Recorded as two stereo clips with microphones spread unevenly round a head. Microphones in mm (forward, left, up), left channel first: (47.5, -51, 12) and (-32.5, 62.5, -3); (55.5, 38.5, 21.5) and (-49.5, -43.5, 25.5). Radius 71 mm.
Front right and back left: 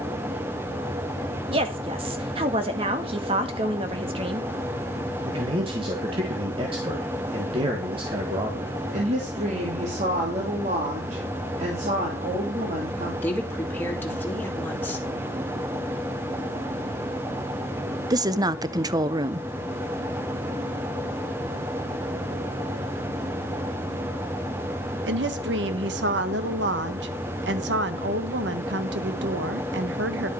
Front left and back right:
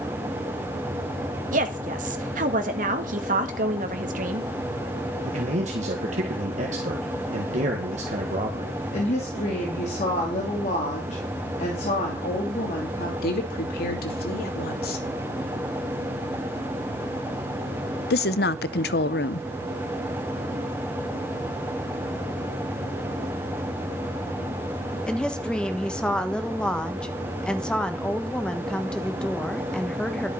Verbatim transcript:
Yes, yes. How was it now, he thought, going over his dream? Comanches are particularly expert and daring in this kind of robbery. In his dream, he saw a little lodge and saw an old woman come. David prepared to flee at once. This is not the control room. In his dream, he saw a little lodge and saw an old woman come to the door and heard her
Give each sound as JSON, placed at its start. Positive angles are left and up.
{"t": 1.5, "sound": "a woman speaking", "azimuth_deg": 180, "distance_m": 1.5}
{"t": 5.2, "sound": "a man speaking", "azimuth_deg": 180, "distance_m": 1.8}
{"t": 8.9, "sound": "a woman speaking", "azimuth_deg": 85, "distance_m": 3.0}
{"t": 13.2, "sound": "a woman speaking", "azimuth_deg": 25, "distance_m": 2.5}
{"t": 18.1, "sound": "a woman speaking", "azimuth_deg": 60, "distance_m": 0.5}
{"t": 25.1, "sound": "a woman speaking", "azimuth_deg": 120, "distance_m": 1.1}